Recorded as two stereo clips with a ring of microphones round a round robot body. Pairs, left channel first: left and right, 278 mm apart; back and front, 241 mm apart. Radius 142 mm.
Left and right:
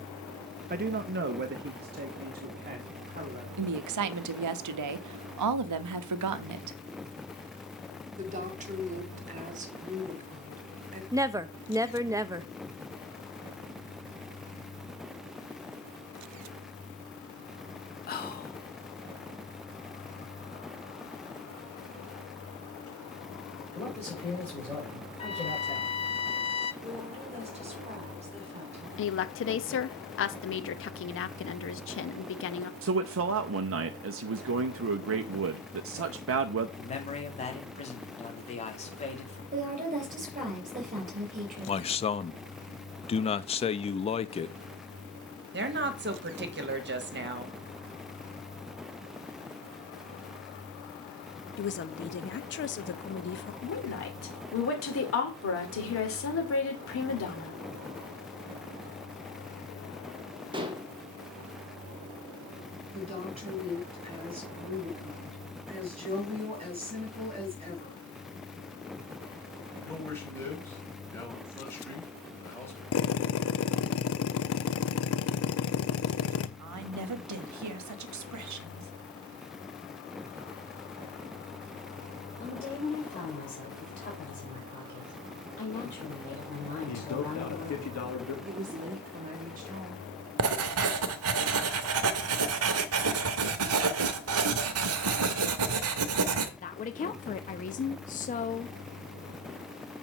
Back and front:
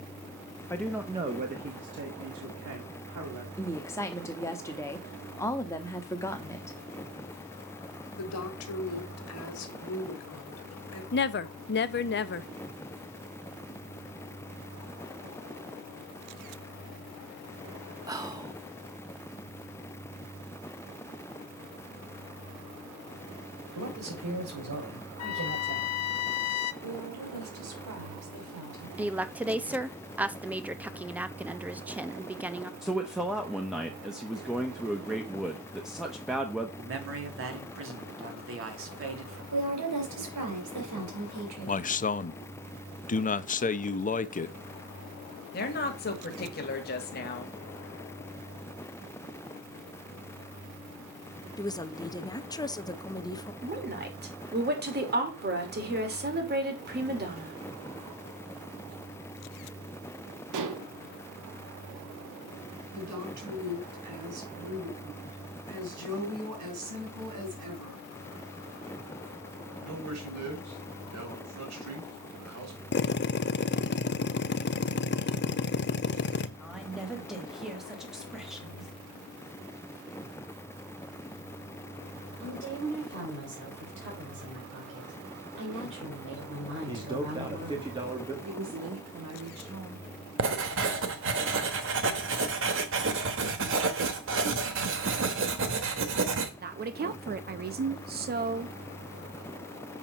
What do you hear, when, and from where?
0.7 s a man speaking: 110° right, 0.6 m; by 3.5 s 25° right, 1.9 m
3.6 s a woman speaking: 100° right, 0.8 m
8.2 s a woman speaking: 155° right, 1.6 m
11.1 s a woman speaking: 165° right, 0.6 m
18.1 s whispering: 65° left, 0.8 m
23.7 s a man speaking: 5° left, 4.5 m
25.2 s a trumpet: 160° left, 0.6 m
26.8 s a woman speaking: 20° right, 3.5 m
29.0 s a woman speaking: 80° left, 0.9 m
32.8 s a man speaking: 85° right, 0.6 m
36.8 s a man speaking: 25° left, 2 m
39.5 s a woman speaking: 25° right, 3.5 m
41.7 s a man speaking: 145° left, 0.5 m
45.5 s a woman speaking: 135° right, 1.4 m
51.6 s a woman speaking: 115° left, 0.8 m
53.6 s a woman speaking: 50° left, 3 m
60.5 s dishes clattering: 15° right, 0.9 m
62.9 s a woman speaking: 20° right, 5 m
69.7 s a man speaking: 10° left, 4 m
72.9 s a drill: 130° left, 0.7 m
76.6 s a woman speaking: 90° right, 1.2 m
82.4 s a woman speaking: 30° left, 4 m
86.9 s a man speaking: 70° left, 1.7 m
88.5 s a woman speaking: 30° right, 1.3 m
90.4 s writing: 50° right, 0.9 m
96.6 s a woman speaking: 35° left, 0.7 m